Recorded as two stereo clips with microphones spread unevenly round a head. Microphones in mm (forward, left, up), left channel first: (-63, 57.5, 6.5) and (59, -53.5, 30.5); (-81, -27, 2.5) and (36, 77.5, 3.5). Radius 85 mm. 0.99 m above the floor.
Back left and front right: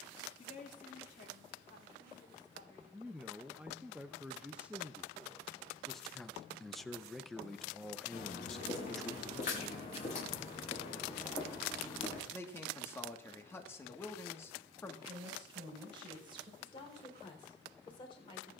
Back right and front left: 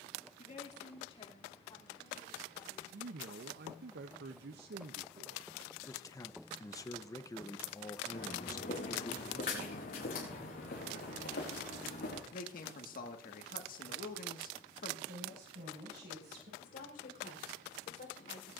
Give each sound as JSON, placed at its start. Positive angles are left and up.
{"t": 0.4, "sound": "a woman speaking", "azimuth_deg": -175, "distance_m": 2.5}
{"t": 2.9, "sound": "a man speaking", "azimuth_deg": 45, "distance_m": 0.6}
{"t": 5.9, "sound": "a man speaking", "azimuth_deg": -160, "distance_m": 0.6}
{"t": 8.1, "sound": "footsteps", "azimuth_deg": 175, "distance_m": 4.5}
{"t": 12.3, "sound": "a man speaking", "azimuth_deg": -155, "distance_m": 1.5}
{"t": 15.1, "sound": "a woman speaking", "azimuth_deg": 20, "distance_m": 5.0}
{"t": 16.6, "sound": "a woman speaking", "azimuth_deg": -165, "distance_m": 4.0}